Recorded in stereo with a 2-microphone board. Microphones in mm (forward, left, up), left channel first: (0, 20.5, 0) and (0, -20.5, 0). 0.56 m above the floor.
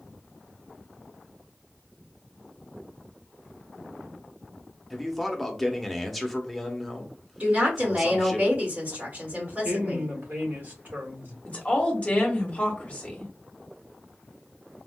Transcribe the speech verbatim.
Have you thought about getting an answer from the unknown? Do not delay and obey these instructions implicitly. In the plainest terms. It's all damn hypocrisy.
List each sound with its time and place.
4.9 s a man speaking: centre (ahead or behind), 0.7 m
7.4 s a woman speaking: 40° right (ahead or behind), 2.0 m
9.6 s a woman speaking: 50° right (ahead or behind), 1.4 m
11.4 s a woman speaking: 30° left (ahead or behind), 1.1 m